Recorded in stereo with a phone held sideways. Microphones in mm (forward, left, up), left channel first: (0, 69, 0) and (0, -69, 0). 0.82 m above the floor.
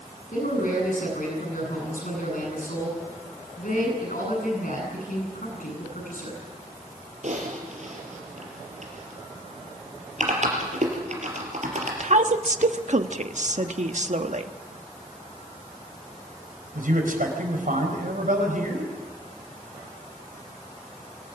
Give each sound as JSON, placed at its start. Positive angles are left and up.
{"t": 0.3, "sound": "a man speaking", "side_deg": 75, "distance_m": 9.5}
{"t": 7.2, "sound": "typing on a keyboard", "side_deg": -60, "distance_m": 4.5}
{"t": 12.0, "sound": "a woman speaking", "side_deg": -60, "distance_m": 1.1}
{"t": 16.8, "sound": "a man speaking", "side_deg": -80, "distance_m": 4.5}